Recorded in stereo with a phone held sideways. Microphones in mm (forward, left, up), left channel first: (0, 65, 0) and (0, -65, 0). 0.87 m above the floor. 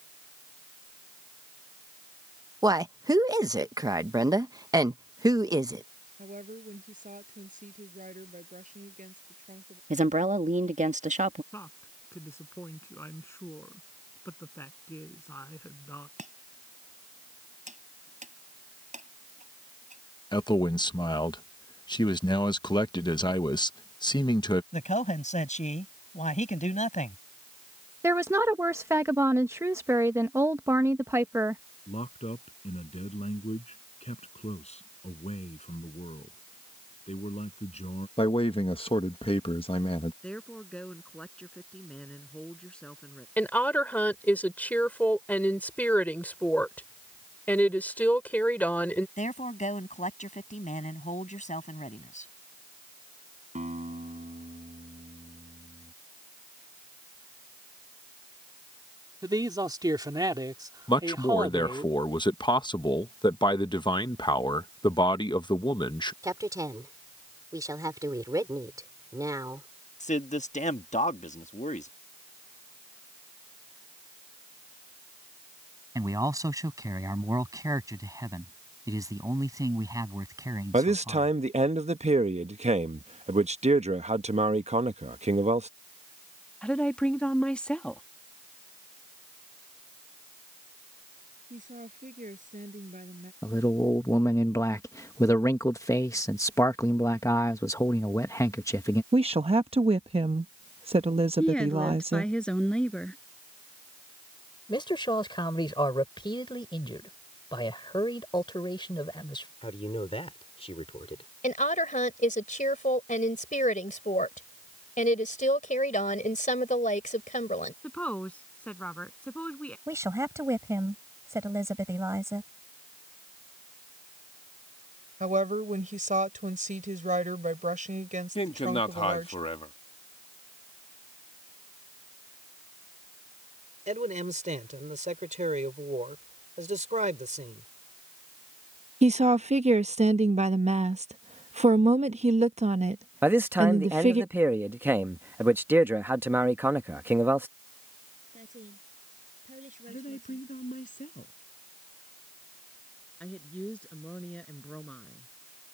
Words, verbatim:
"Why, who is it?" cried Brenda. "And who is it?" However, when he sought to unseat his rider by brushing against the trunk of his umbrella leaned against a shop. "Shock to disappoint you, I'm sure, but the fact is, I have not." Ethelwyn smiled. She was now as collected as I was, seeming to have... "The Cohen," said she. "Why, he can do nothing." There was not a worse vagabond in Shrewsbury than old Barney the Piper. Locked up in a dead language, kept close, away from the world. They were like the jaw... By waving assorted papers, I managed. "Therefore go and collect your fifty men and hold yourself in readiness." An otter hunt is a cheerful and inspiriting sport, and it is still carried on in... "Therefore go and collect your fifty men and hold yourself in readiness." To these austere fanatics, much more, therefore, was it possible that by the divine power, the body of the woman sh Chapter ten. We shall have to eat red meat, now. Sid, this damn dog business worries me. "And we also shall carry our moral character to heaven. It is the only thing we have worth carrying." By so this far. time, the end of the period came at which Deirdre had to marry Connachar, king of Ulster. "How did I bring it on myself?" He saw a figure standing by the mat. A little old woman in black, with a wrinkled face and sparkling black eyes, was holding a wet handkerchief again. "We shall have to whip him," said Elizabeth Eliza. He had lived by his own labor. Mister Shaw's comedies are repeatedly injured by a hurried alteration of atmosphere. "How do you know that?" she retorted. An otter hunt is a cheerful and inspiriting sport, and it is still carried on in some of the lakes of Cumberland. "Suppose," said Robert, "suppose we... "We shall have to whip him," said Elizabeth Eliza. However, when he sought to unseat his rider by brushing against the trunk of a large... forever. Edwin M. Stanton, the Secretary of War, has described the scene. He saw a figure standing by the mast. For a moment he looked on it. By this time the, the end of the period came at which Deirdre had to marry Connachar, king of Ulster. thirteen. Polish How did I bring it on myself? I had used ammonia and bromine.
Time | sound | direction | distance
2.6 | a woman speaking | 30° right (ahead or behind) | ?
6.2 | a woman speaking | 85° right | ?
9.9 | a woman speaking | 70° right (ahead or behind) | ?
11.5 | a woman speaking | 20° left (ahead or behind) | ?
16.2 | chopping | 75° right (ahead or behind) | ?
20.3 | a man speaking | 35° left (ahead or behind) | ?
24.7 | a man speaking | 70° left (ahead or behind) | ?
28.0 | a woman speaking | 20° right (ahead or behind) | ?
31.9 | a man speaking | 55° left (ahead or behind) | ?
38.2 | a man speaking | 45° left (ahead or behind) | ?
40.2 | a woman speaking | 10° left (ahead or behind) | ?
43.4 | a woman speaking | 15° left (ahead or behind) | ?
49.2 | a woman speaking | 75° left (ahead or behind) | ?
53.5 | a guitar | 70° right (ahead or behind) | ?
59.2 | a man speaking | 30° right (ahead or behind) | ?
60.9 | a man speaking | 35° left (ahead or behind) | ?
66.2 | a woman speaking | 25° right (ahead or behind) | ?
70.0 | a man speaking | 70° left (ahead or behind) | ?
76.0 | a man speaking | 25° right (ahead or behind) | ?
80.7 | a man speaking | 60° right (ahead or behind) | ?
86.6 | a woman speaking | 10° left (ahead or behind) | ?
91.5 | a woman speaking | 80° right | ?
93.4 | a man speaking | 25° left (ahead or behind) | ?
99.1 | a woman speaking | 50° right (ahead or behind) | ?
101.4 | a woman speaking | 5° left (ahead or behind) | ?
104.7 | a man speaking | 40° left (ahead or behind) | ?
109.6 | a man speaking | 50° left (ahead or behind) | ?
111.4 | a woman speaking | 85° left | ?
117.8 | a woman speaking | 10° left (ahead or behind) | ?
119.9 | a woman speaking | 20° right (ahead or behind) | ?
125.2 | a woman speaking | 80° right | ?
128.3 | a man speaking | 50° left (ahead or behind) | ?
133.9 | a man speaking | 75° right (ahead or behind) | ?
139.0 | a woman speaking | 60° right (ahead or behind) | ?
143.2 | a man speaking | 15° right (ahead or behind) | ?
148.3 | a woman speaking | 75° right (ahead or behind) | ?
149.9 | a woman speaking | 85° left | ?
153.2 | a woman speaking | 10° left (ahead or behind) | ?